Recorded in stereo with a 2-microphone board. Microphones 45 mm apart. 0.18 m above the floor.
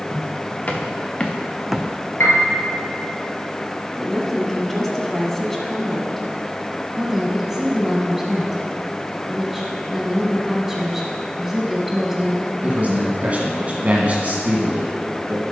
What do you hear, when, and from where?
0.1 s footsteps: 40° left (ahead or behind), 2.0 m; by 2.0 s 25° right (ahead or behind), 0.5 m
2.2 s a piano: 60° left (ahead or behind), 1.9 m
4.0 s a woman speaking: 10° left (ahead or behind), 1.3 m
7.0 s a woman speaking: 5° right (ahead or behind), 1.3 m
12.6 s a man speaking: 35° right (ahead or behind), 1.5 m